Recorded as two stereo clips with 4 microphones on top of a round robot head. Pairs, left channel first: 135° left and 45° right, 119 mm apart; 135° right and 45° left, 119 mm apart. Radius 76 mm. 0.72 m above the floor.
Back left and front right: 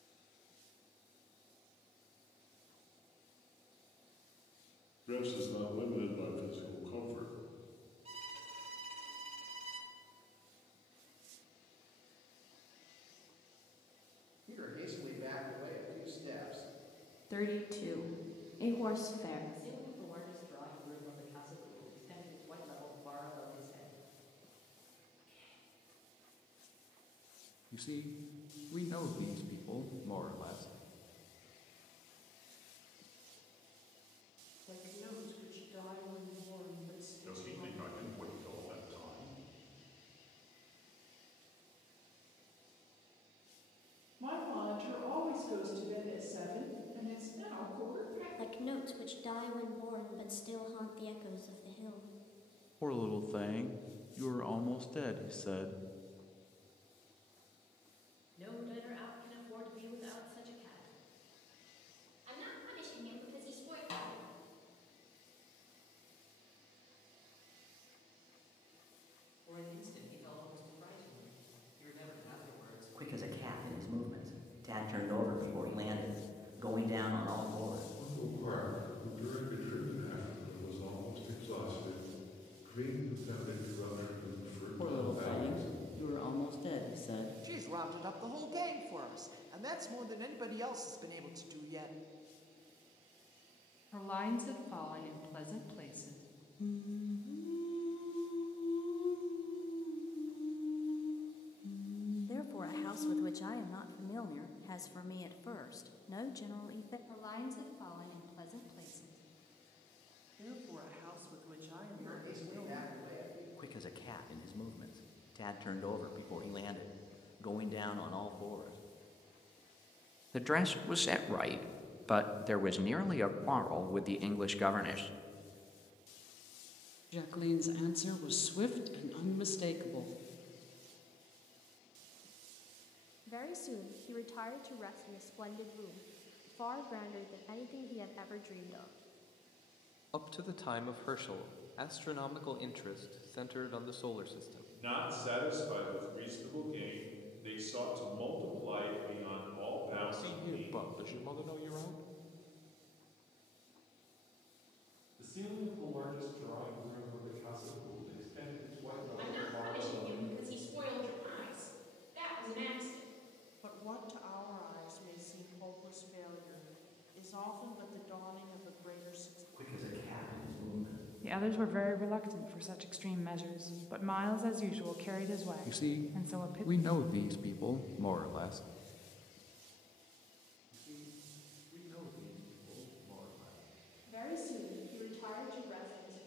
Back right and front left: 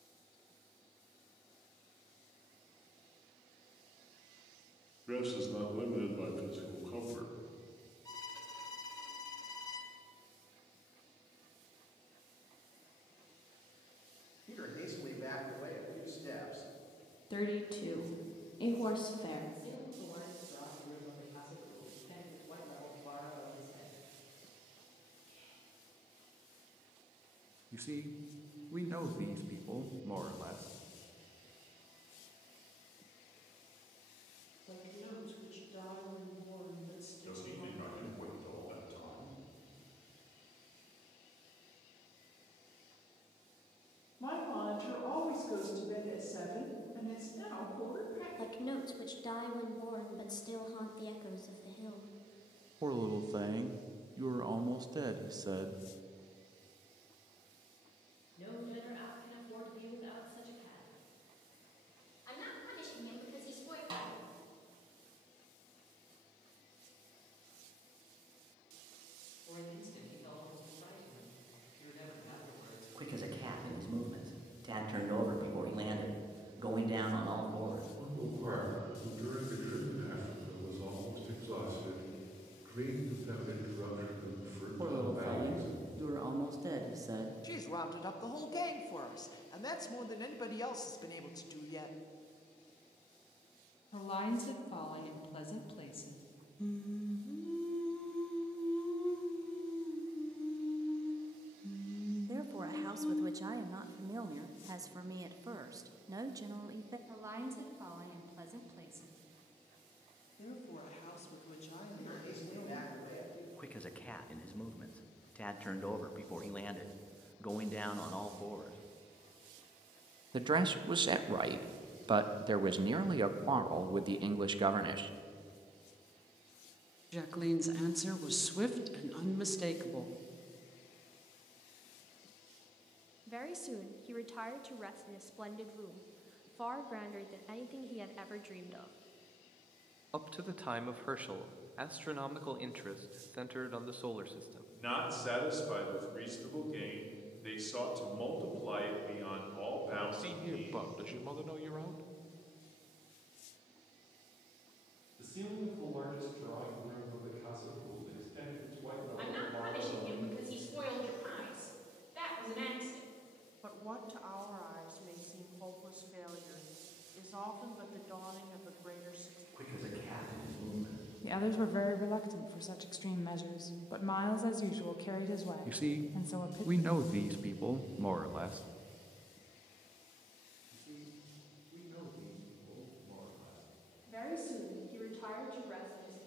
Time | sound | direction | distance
5.1 | a man speaking | 135° left | 1.7 m
8.1 | a violin | 75° right | 1.0 m
14.5 | a man speaking | 75° right | 1.9 m
17.3 | a woman speaking | 170° right | 0.8 m
19.5 | a man speaking | 150° right | 1.7 m
25.3 | whispering | 45° left | 3.5 m
27.7 | a man speaking | 105° left | 0.8 m
34.7 | a woman speaking | 165° right | 2.5 m
37.2 | a man speaking | 125° right | 3.5 m
44.2 | a woman speaking | 70° right | 1.8 m
48.4 | a woman speaking | 175° left | 1.1 m
52.8 | a man speaking | 60° left | 0.5 m
58.4 | a woman speaking | 140° right | 3 m
62.2 | a woman speaking | 70° right | 2.5 m
63.9 | a snare drum | 100° left | 2 m
69.5 | a man speaking | 175° right | 3.5 m
73.0 | a man speaking | 5° left | 1.2 m
78.0 | a man speaking | 110° left | 3 m
84.8 | a man speaking | 105° left | 0.8 m
87.4 | a woman speaking | 90° right | 0.8 m
93.9 | a woman speaking | 150° right | 0.8 m
96.6 | singing | 145° left | 0.7 m
102.3 | a woman speaking | 90° left | 0.6 m
107.1 | a woman speaking | 100° left | 1.1 m
110.4 | a woman speaking | 120° right | 1.2 m
112.0 | a man speaking | 100° right | 2.5 m
113.6 | a man speaking | 155° left | 0.6 m
120.3 | a man speaking | 45° left | 0.5 m
127.1 | a woman speaking | 135° left | 0.7 m
133.3 | a woman speaking | 130° left | 0.5 m
140.1 | a man speaking | 120° left | 0.5 m
144.8 | a man speaking | 45° right | 1.7 m
150.1 | a woman speaking | 120° left | 0.8 m
155.2 | a man speaking | straight ahead | 3.5 m
159.2 | a woman speaking | 35° right | 4 m
163.6 | a woman speaking | 125° left | 1.0 m
169.5 | a man speaking | 25° right | 2.5 m
171.2 | a woman speaking | 120° right | 0.7 m
175.7 | a man speaking | 115° left | 0.5 m
180.7 | a man speaking | 35° left | 2.5 m
184.1 | a woman speaking | 150° left | 1.7 m